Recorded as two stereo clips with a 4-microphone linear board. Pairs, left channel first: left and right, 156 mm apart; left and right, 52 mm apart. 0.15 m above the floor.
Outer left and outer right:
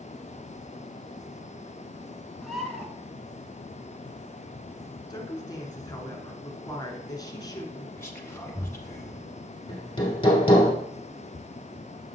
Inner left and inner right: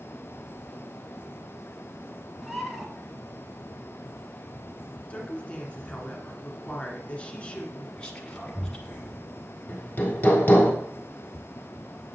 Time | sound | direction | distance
2.4 | a bird | centre (ahead or behind) | 1.2 m
5.1 | a woman speaking | 25° left (ahead or behind) | 1.6 m
8.0 | whispering | 15° left (ahead or behind) | 1.1 m
9.7 | hammering | 35° left (ahead or behind) | 1.5 m